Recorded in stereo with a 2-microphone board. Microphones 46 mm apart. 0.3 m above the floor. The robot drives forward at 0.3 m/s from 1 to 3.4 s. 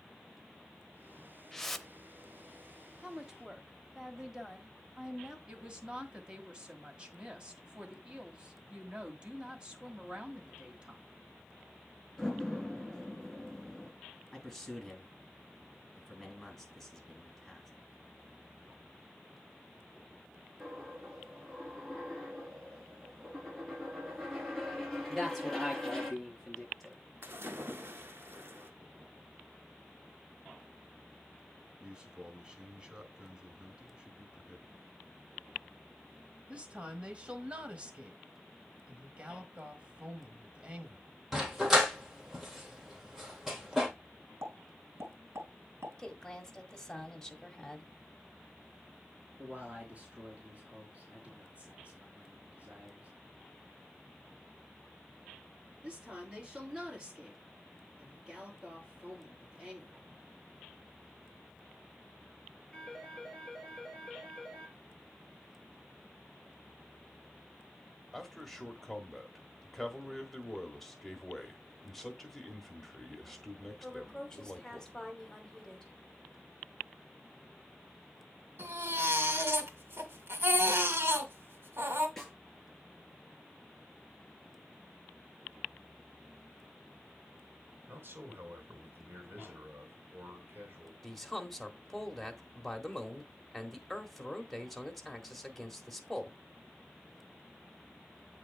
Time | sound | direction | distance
1.5 | a whoosh | 10° left (ahead or behind) | 0.6 m
3.0 | a woman speaking | 10° right (ahead or behind) | 1.2 m
5.5 | a woman speaking | 20° right (ahead or behind) | 1.7 m
12.2 | a door slam | 10° left (ahead or behind) | 3 m
14.3 | a man speaking | 5° left (ahead or behind) | 3 m
20.6 | a dropped coin | 5° left (ahead or behind) | 5 m
25.1 | a man speaking | 5° left (ahead or behind) | 6.5 m
27.2 | a splash | 60° right (ahead or behind) | 1.3 m
31.8 | a man speaking | 15° right (ahead or behind) | 1.2 m
36.5 | a woman speaking | 25° right (ahead or behind) | 0.9 m
41.3 | a dog barking | 10° right (ahead or behind) | 3 m
44.4 | a pop | 70° right (ahead or behind) | 2.5 m
46.0 | a woman speaking | 15° left (ahead or behind) | 1.4 m
49.4 | a man speaking | 25° right (ahead or behind) | 3 m
55.8 | a woman speaking | 15° right (ahead or behind) | 5 m
62.7 | a phone ringing | 15° left (ahead or behind) | 3 m
68.1 | a man speaking | 10° left (ahead or behind) | 1.3 m
73.8 | a woman speaking | 15° left (ahead or behind) | 1.4 m
78.6 | a baby crying | 55° right (ahead or behind) | 2.0 m
82.2 | a snare drum | 5° left (ahead or behind) | 4.5 m
87.9 | a man speaking | 55° right (ahead or behind) | 3 m
91.0 | a man speaking | 5° left (ahead or behind) | 1.4 m